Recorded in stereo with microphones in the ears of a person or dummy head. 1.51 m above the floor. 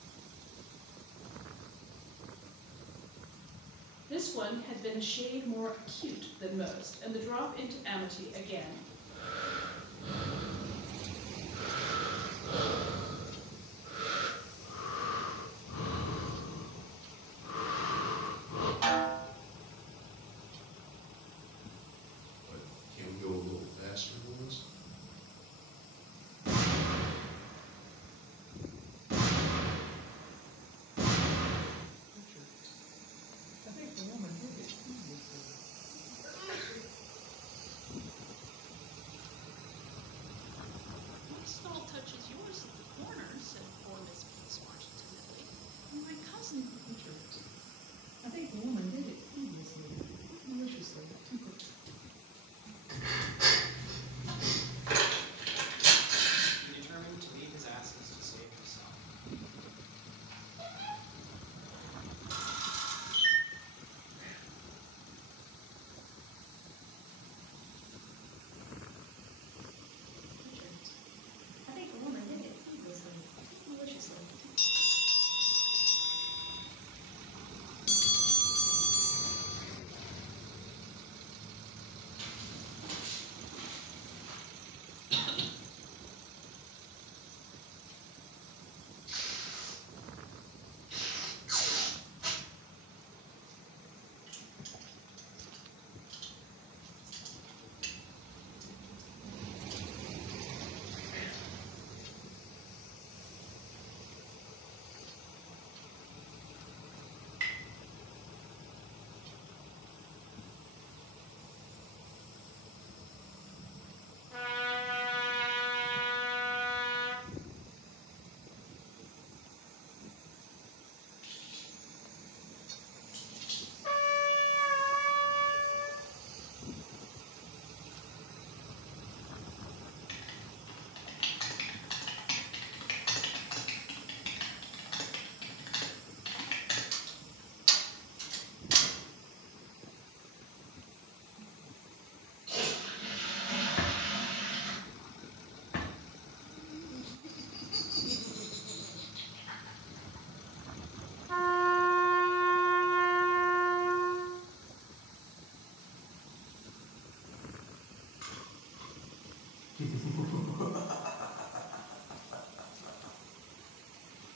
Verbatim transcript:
This one had been a shade more acute than most, and the drop into amity again. Can we go a little faster, boys? I think the woman did it previously. My stall touches yours at the corner, said poor Miss Peasmarsh timidly. And my cousin... Richard, I think the woman did it previously, maliciously, tempered. He determined to leave his asses to save himself. I think the woman did it heedlessly, maliciously.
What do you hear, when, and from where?
4.1 s a woman speaking: centre (ahead or behind), 3 m
8.9 s breathing: 35° right (ahead or behind), 1.3 m
14.4 s breathing: 65° left (ahead or behind), 0.6 m
18.8 s a snare drum: 60° right (ahead or behind), 2.5 m
22.5 s a man speaking: 35° right (ahead or behind), 3 m
26.4 s an explosion: 40° right (ahead or behind), 1.2 m
32.1 s a woman speaking: 15° right (ahead or behind), 2 m
36.2 s a sneeze: 20° right (ahead or behind), 1.9 m
41.3 s a woman speaking: 60° right (ahead or behind), 0.7 m
46.9 s a woman speaking: 25° right (ahead or behind), 1.9 m
51.6 s tape being pulled: 50° right (ahead or behind), 2.5 m
52.9 s breathing: 25° right (ahead or behind), 1.4 m
54.9 s tearing paper: 55° right (ahead or behind), 2.5 m
56.6 s a man speaking: 80° right, 1.3 m
60.3 s a squeak: 15° right (ahead or behind), 2.5 m
62.3 s a camera shutter: 35° right (ahead or behind), 2.5 m
64.2 s whispering: 15° right (ahead or behind), 1.3 m
70.4 s a woman speaking: 75° right (ahead or behind), 1.1 m
74.6 s a bell: 80° left, 1.3 m
77.9 s a bell: 55° left (ahead or behind), 0.9 m
82.2 s footsteps: 35° right (ahead or behind), 2.5 m; by 84.4 s 25° right (ahead or behind), 1.8 m
85.1 s a cough: 30° right (ahead or behind), 1.5 m
89.1 s tape being pulled: 5° right (ahead or behind), 2.0 m
94.3 s crushing: 35° right (ahead or behind), 2.5 m
101.1 s whispering: 30° right (ahead or behind), 3 m
107.4 s tapping: 60° right (ahead or behind), 1.7 m
114.3 s a trumpet: 5° left (ahead or behind), 0.7 m
121.2 s keys jangling: 35° left (ahead or behind), 0.6 m
123.8 s a trumpet: 30° left (ahead or behind), 0.9 m
130.1 s writing: 25° left (ahead or behind), 0.7 m
136.9 s a door slam: 55° right (ahead or behind), 2 m
142.5 s a toilet flushing: centre (ahead or behind), 1.6 m
143.8 s a drawer: 40° left (ahead or behind), 0.7 m
146.4 s laughter: 35° left (ahead or behind), 0.7 m
151.3 s a trumpet: 10° right (ahead or behind), 0.8 m
158.2 s chewing: 40° left (ahead or behind), 1.2 m
159.8 s laughter: 70° left (ahead or behind), 1.3 m